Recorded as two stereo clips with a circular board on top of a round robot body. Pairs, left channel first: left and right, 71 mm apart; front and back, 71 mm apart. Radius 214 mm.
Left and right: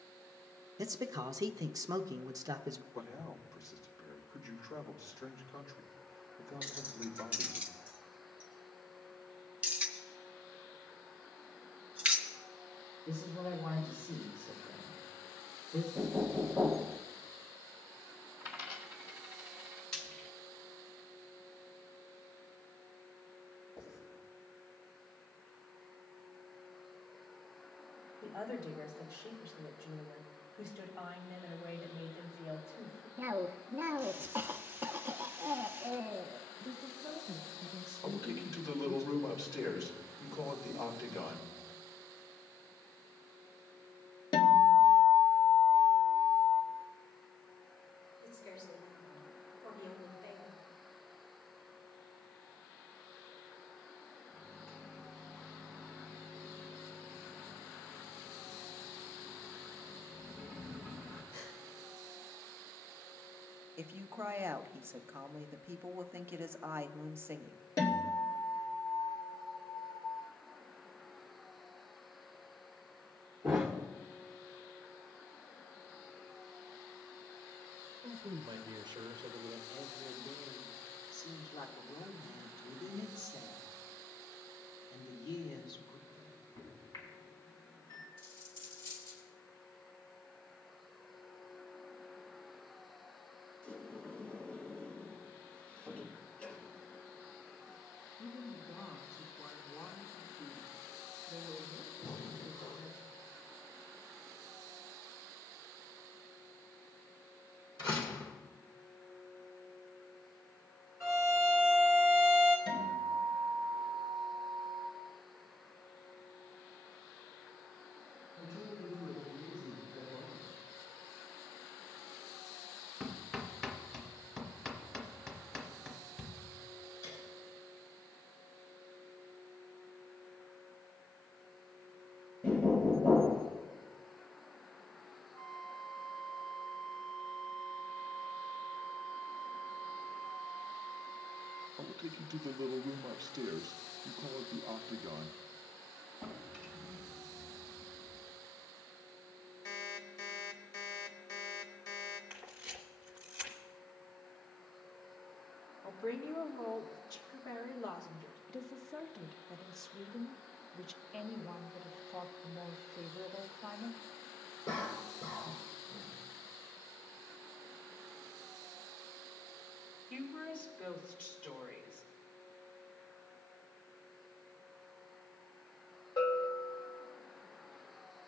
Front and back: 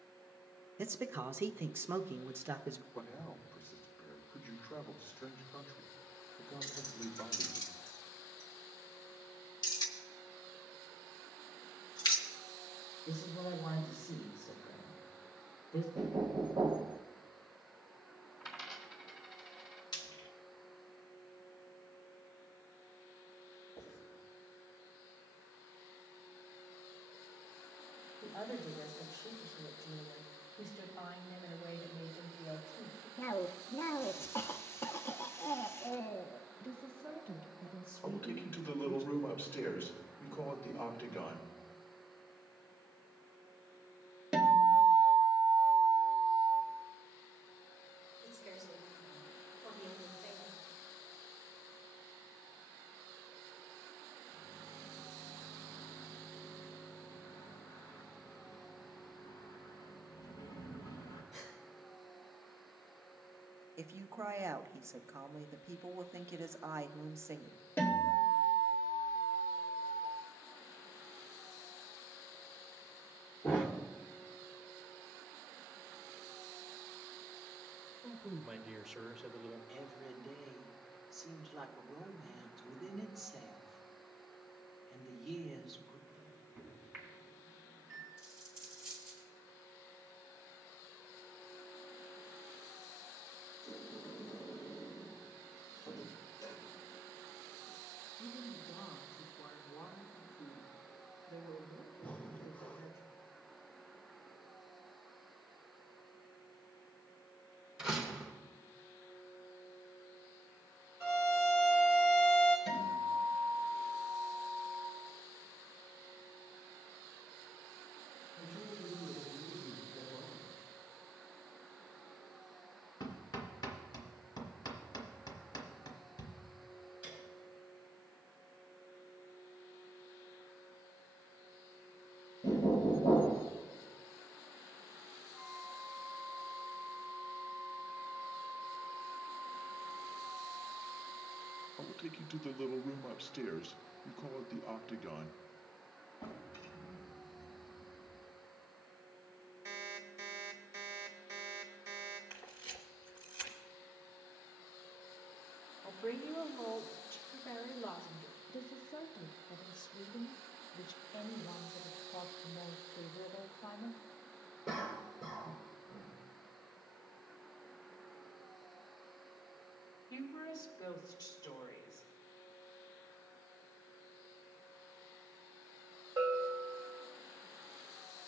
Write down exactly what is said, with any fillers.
It's because he thinks smoking would stop his. But how, persisted Barry, could you travel to strange country without ultimately bonding with them? This is what I wanted to see, said Fred. This. The other diggers looked sheepishly at Julian, who stood eyeing them in a way that made them feel toothy. No, no. This is smoking, I think. I will take you to the little room upstairs. We call it the Octagon. It scarcely mattered, for he only failed. If you cry out, he said calmly, the people will think it is I who am singing. Who, my dear sir, said the little Andrea Dane. Seems like a romance within itself. And the years grow. Even the gods required water for food. There were immortals for pleasure. I truly believe that he is indeed a god. I will take you to the little room upstairs. We call it the Octagon. I'll bring you a roll of chickerberry lozenges. It is asserted that in Sweden, which anyone would have thought a more favorable climate, humorous ghost stories.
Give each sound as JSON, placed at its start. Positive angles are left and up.
{"t": 0.8, "sound": "a man speaking", "azimuth_deg": -125, "distance_m": 0.5}
{"t": 2.9, "sound": "a man speaking", "azimuth_deg": 55, "distance_m": 1.9}
{"t": 6.6, "sound": "keys jangling", "azimuth_deg": -15, "distance_m": 0.9}
{"t": 13.1, "sound": "a man speaking", "azimuth_deg": 40, "distance_m": 1.8}
{"t": 15.9, "sound": "knocking", "azimuth_deg": -175, "distance_m": 0.6}
{"t": 18.4, "sound": "a dropped coin", "azimuth_deg": 45, "distance_m": 1.1}
{"t": 19.9, "sound": "frying", "azimuth_deg": 10, "distance_m": 0.9}
{"t": 23.8, "sound": "writing", "azimuth_deg": 50, "distance_m": 5.5}
{"t": 28.2, "sound": "a woman speaking", "azimuth_deg": 45, "distance_m": 3.5}
{"t": 33.2, "sound": "a cough", "azimuth_deg": -40, "distance_m": 0.7}
{"t": 36.6, "sound": "a woman speaking", "azimuth_deg": 120, "distance_m": 3.0}
{"t": 38.0, "sound": "a man speaking", "azimuth_deg": 60, "distance_m": 2.5}
{"t": 44.3, "sound": "a guitar", "azimuth_deg": 100, "distance_m": 1.3}
{"t": 48.2, "sound": "a woman speaking", "azimuth_deg": 90, "distance_m": 5.5}
{"t": 54.3, "sound": "a microwave", "azimuth_deg": 25, "distance_m": 6.0}
{"t": 61.3, "sound": "a gasp", "azimuth_deg": 90, "distance_m": 5.5}
{"t": 63.8, "sound": "a woman speaking", "azimuth_deg": -140, "distance_m": 0.8}
{"t": 67.8, "sound": "a guitar", "azimuth_deg": 60, "distance_m": 2.0}
{"t": 73.4, "sound": "a thud", "azimuth_deg": -35, "distance_m": 0.7}
{"t": 78.0, "sound": "a man speaking", "azimuth_deg": -95, "distance_m": 0.8}
{"t": 79.7, "sound": "a woman speaking", "azimuth_deg": 90, "distance_m": 1.7}
{"t": 86.1, "sound": "a microwave", "azimuth_deg": 100, "distance_m": 5.5}
{"t": 88.2, "sound": "a dropped coin", "azimuth_deg": 100, "distance_m": 3.5}
{"t": 93.6, "sound": "a sliding door", "azimuth_deg": 20, "distance_m": 5.0}
{"t": 98.2, "sound": "a woman speaking", "azimuth_deg": 50, "distance_m": 3.0}
{"t": 102.0, "sound": "breathing", "azimuth_deg": 70, "distance_m": 0.6}
{"t": 107.8, "sound": "a door slam", "azimuth_deg": 100, "distance_m": 2.5}
{"t": 111.0, "sound": "a violin", "azimuth_deg": 30, "distance_m": 0.8}
{"t": 112.7, "sound": "a guitar", "azimuth_deg": 90, "distance_m": 4.5}
{"t": 118.4, "sound": "a man speaking", "azimuth_deg": 100, "distance_m": 5.5}
{"t": 123.0, "sound": "hammering", "azimuth_deg": 10, "distance_m": 2.5}
{"t": 127.0, "sound": "a piano", "azimuth_deg": 105, "distance_m": 6.0}
{"t": 132.4, "sound": "knocking", "azimuth_deg": 15, "distance_m": 4.5}
{"t": 135.3, "sound": "a flute", "azimuth_deg": 70, "distance_m": 1.1}
{"t": 141.8, "sound": "a man speaking", "azimuth_deg": -90, "distance_m": 0.6}
{"t": 146.2, "sound": "a drawer", "azimuth_deg": 15, "distance_m": 2.0}
{"t": 149.7, "sound": "an alarm clock", "azimuth_deg": 130, "distance_m": 1.3}
{"t": 152.3, "sound": "a camera shutter", "azimuth_deg": -25, "distance_m": 1.1}
{"t": 155.8, "sound": "a woman speaking", "azimuth_deg": 55, "distance_m": 1.6}
{"t": 158.5, "sound": "a woman speaking", "azimuth_deg": 5, "distance_m": 0.8}
{"t": 164.7, "sound": "a cough", "azimuth_deg": 95, "distance_m": 3.5}
{"t": 170.1, "sound": "a woman speaking", "azimuth_deg": 20, "distance_m": 2.5}
{"t": 176.2, "sound": "a bell", "azimuth_deg": 115, "distance_m": 1.2}